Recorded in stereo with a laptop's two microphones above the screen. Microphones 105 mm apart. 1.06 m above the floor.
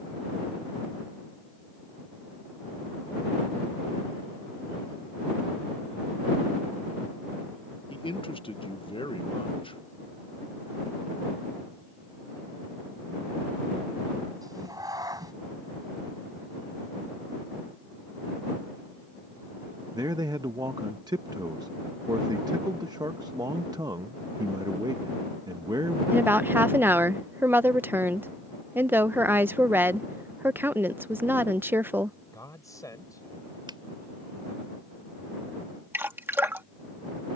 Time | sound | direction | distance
7.9 | a man speaking | 55° left (ahead or behind) | ?
14.4 | a cat meowing | 35° right (ahead or behind) | ?
19.9 | a man speaking | 40° right (ahead or behind) | ?
26.1 | a woman speaking | 20° right (ahead or behind) | ?
32.3 | a man speaking | 30° left (ahead or behind) | ?
33.7 | a finger snap | 45° right (ahead or behind) | ?
35.9 | dripping | 20° right (ahead or behind) | ?